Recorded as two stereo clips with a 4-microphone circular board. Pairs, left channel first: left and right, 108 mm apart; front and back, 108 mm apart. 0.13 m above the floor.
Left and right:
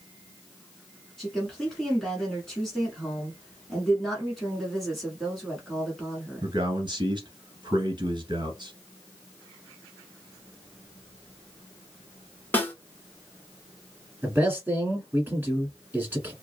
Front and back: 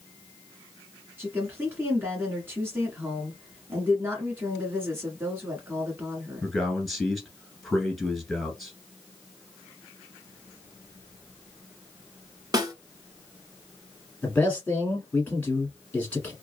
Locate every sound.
1.2 s a woman speaking: 175° left, 1.2 m
6.4 s a man speaking: 90° right, 1.5 m
12.5 s a snare drum: 155° left, 1.0 m
14.2 s a man speaking: 50° right, 1.3 m